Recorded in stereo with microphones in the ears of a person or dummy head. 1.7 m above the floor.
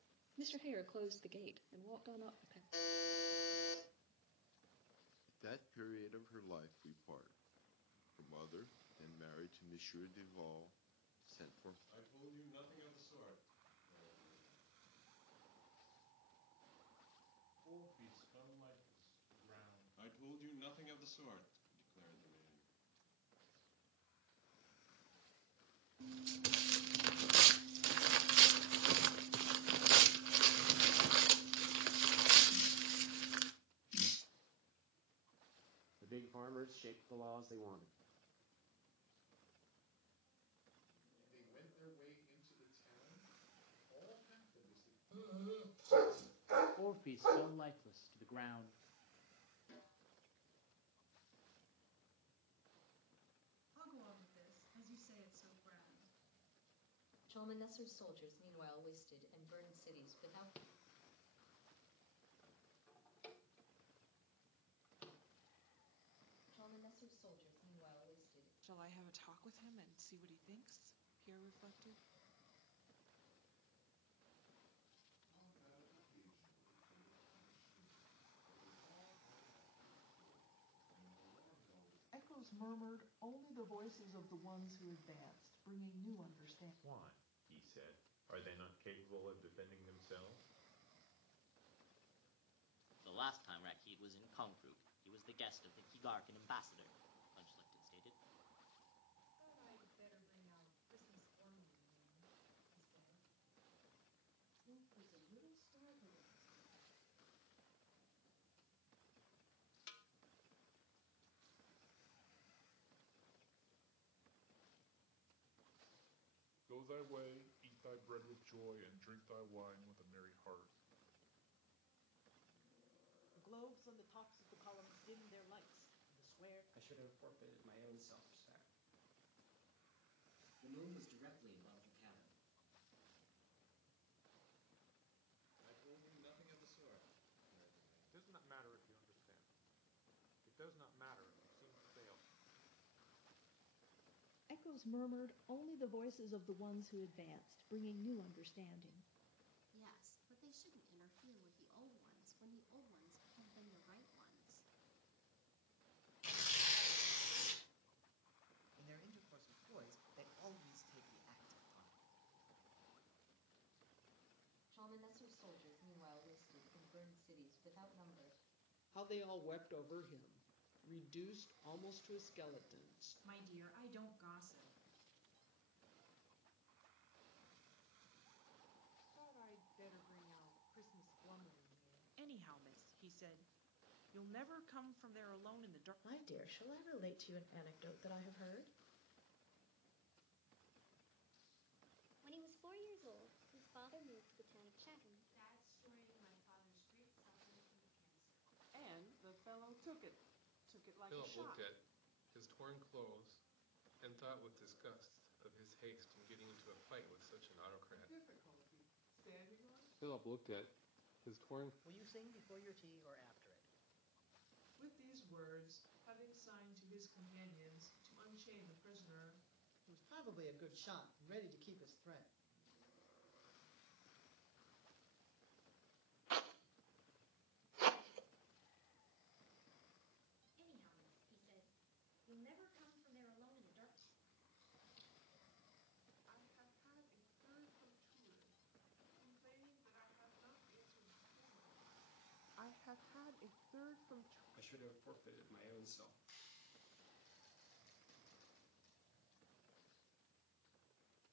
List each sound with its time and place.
0.4 s a woman speaking: 40° right (ahead or behind), 1.0 m
2.7 s a buzzer: 70° left (ahead or behind), 3 m
5.3 s a man speaking: 80° left, 0.6 m
11.9 s a man speaking: 80° left, 8 m
17.6 s a man speaking: 70° right (ahead or behind), 2.5 m
20.0 s a man speaking: 45° left (ahead or behind), 2.5 m
26.0 s tearing paper: 70° right (ahead or behind), 1.0 m
32.5 s dripping: 75° left (ahead or behind), 9.5 m
36.0 s a man speaking: 20° right (ahead or behind), 0.8 m
41.2 s a man speaking: 55° left (ahead or behind), 8 m
45.1 s a dog barking: 70° right (ahead or behind), 3.5 m
46.8 s a man speaking: 45° left (ahead or behind), 0.8 m
49.7 s a snare drum: 65° left (ahead or behind), 8 m
53.8 s a woman speaking: 65° right (ahead or behind), 6.5 m
57.3 s a woman speaking: 75° left (ahead or behind), 2.5 m
60.5 s a rattle: 10° left (ahead or behind), 1.4 m
66.5 s a woman speaking: 45° left (ahead or behind), 2 m
68.6 s a woman speaking: 75° right (ahead or behind), 0.7 m
75.3 s a man speaking: 85° left, 8.5 m
82.1 s a woman speaking: 20° left (ahead or behind), 2 m
86.8 s a man speaking: 75° right (ahead or behind), 1.5 m
93.0 s a man speaking: 70° left (ahead or behind), 0.9 m
99.4 s a woman speaking: 80° right, 7 m
104.7 s a woman speaking: 30° right (ahead or behind), 8.5 m
109.9 s a snare drum: 60° left (ahead or behind), 1.0 m
116.7 s a man speaking: 45° right (ahead or behind), 1.3 m
123.3 s a man speaking: 30° left (ahead or behind), 1.4 m
126.7 s a man speaking: 70° right (ahead or behind), 1.9 m
130.6 s a man speaking: 75° right (ahead or behind), 5 m
135.6 s a man speaking: 90° right, 5.5 m
138.1 s a man speaking: 15° right (ahead or behind), 1.0 m
144.5 s a woman speaking: 45° left (ahead or behind), 0.7 m
149.7 s a woman speaking: 90° right, 3 m
156.2 s tearing paper: 40° left (ahead or behind), 1.4 m
158.8 s a man speaking: 80° right, 2 m
164.7 s a woman speaking: 20° right (ahead or behind), 3.5 m
168.9 s a woman speaking: 35° left (ahead or behind), 1.1 m
173.2 s a woman speaking: 75° right (ahead or behind), 4.5 m
179.2 s a woman speaking: 45° left (ahead or behind), 1.5 m
182.2 s a woman speaking: 65° right (ahead or behind), 0.7 m
186.0 s a woman speaking: 65° left (ahead or behind), 1.2 m
192.2 s a woman speaking: 10° right (ahead or behind), 1.7 m
195.3 s a woman speaking: 65° left (ahead or behind), 6 m
198.7 s a woman speaking: 25° right (ahead or behind), 1.0 m
201.1 s a man speaking: 75° right (ahead or behind), 1.9 m
207.9 s a woman speaking: 25° left (ahead or behind), 5 m
210.0 s a man speaking: 25° left (ahead or behind), 0.7 m
211.8 s a man speaking: 10° left (ahead or behind), 1.0 m
214.8 s a woman speaking: 60° right (ahead or behind), 4.5 m
219.9 s a man speaking: 70° right (ahead or behind), 1.7 m
226.3 s a zipper: 85° right, 0.8 m
230.6 s a woman speaking: 40° right (ahead or behind), 5 m
234.0 s chewing: 55° left (ahead or behind), 9.5 m
236.3 s a woman speaking: 65° right (ahead or behind), 4.5 m
242.6 s a woman speaking: 85° right, 0.6 m
244.5 s a man speaking: 85° left, 3.5 m
246.3 s frying: 55° left (ahead or behind), 8 m